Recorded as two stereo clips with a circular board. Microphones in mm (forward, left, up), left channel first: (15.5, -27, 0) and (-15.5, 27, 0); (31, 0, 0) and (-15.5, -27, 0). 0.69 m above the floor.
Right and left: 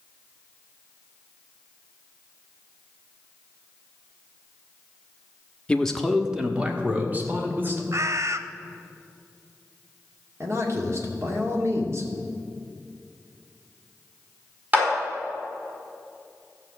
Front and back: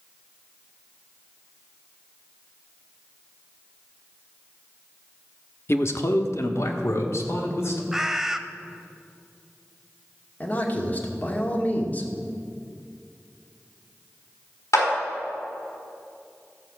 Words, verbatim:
He was clothed in a black robe spotted with stars. An oculist, by all means.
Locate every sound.
5.7 s a man speaking: 10° left, 1.0 m; by 7.8 s 65° left, 2.5 m
7.9 s a bird: 130° left, 0.6 m
10.4 s a man speaking: 85° left, 2 m
14.7 s a clap: 60° left, 4.5 m